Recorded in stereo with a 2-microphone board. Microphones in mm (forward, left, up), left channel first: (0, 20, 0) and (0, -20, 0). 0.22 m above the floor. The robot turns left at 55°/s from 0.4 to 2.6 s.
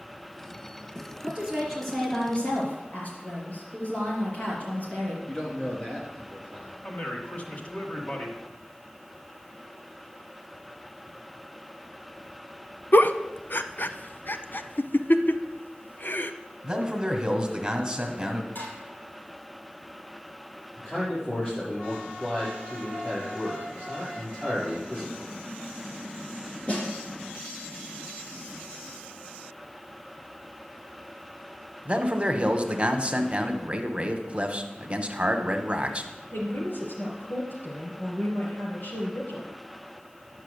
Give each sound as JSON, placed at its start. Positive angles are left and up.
{"t": 1.2, "sound": "a woman speaking", "azimuth_deg": -150, "distance_m": 4.5}
{"t": 5.3, "sound": "a man speaking", "side_deg": 25, "distance_m": 3.0}
{"t": 6.8, "sound": "a man speaking", "side_deg": 40, "distance_m": 2.0}
{"t": 12.9, "sound": "a giggle", "side_deg": 55, "distance_m": 0.5}
{"t": 16.6, "sound": "a man speaking", "side_deg": -15, "distance_m": 1.8}
{"t": 18.6, "sound": "dishes clattering", "side_deg": 65, "distance_m": 4.0}
{"t": 20.8, "sound": "a man speaking", "side_deg": 25, "distance_m": 6.5}
{"t": 26.7, "sound": "a snare drum", "side_deg": 35, "distance_m": 5.5}
{"t": 31.9, "sound": "a man speaking", "side_deg": -30, "distance_m": 1.1}
{"t": 36.3, "sound": "a woman speaking", "side_deg": 55, "distance_m": 3.5}